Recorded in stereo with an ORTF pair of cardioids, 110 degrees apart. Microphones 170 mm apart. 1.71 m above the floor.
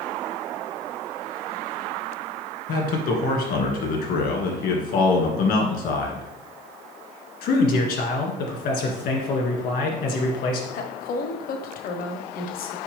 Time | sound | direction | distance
2.7 | a man speaking | 65° left | 1.9 m
7.4 | a man speaking | 65° left | 2 m
10.7 | a woman speaking | 60° left | 1.2 m